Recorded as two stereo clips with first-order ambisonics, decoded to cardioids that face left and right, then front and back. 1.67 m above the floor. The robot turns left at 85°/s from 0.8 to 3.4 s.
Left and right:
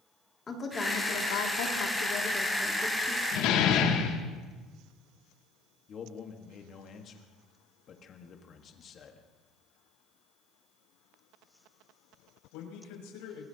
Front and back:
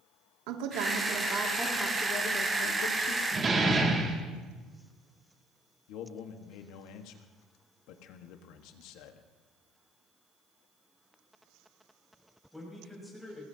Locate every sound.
0.5 s a woman speaking: 160° left, 2.5 m; by 3.2 s 45° right, 2.5 m
3.3 s a door slam: 120° left, 2 m; by 4.2 s 110° left, 2 m
5.9 s a man speaking: 30° left, 1.5 m
12.5 s a man speaking: 90° left, 6.5 m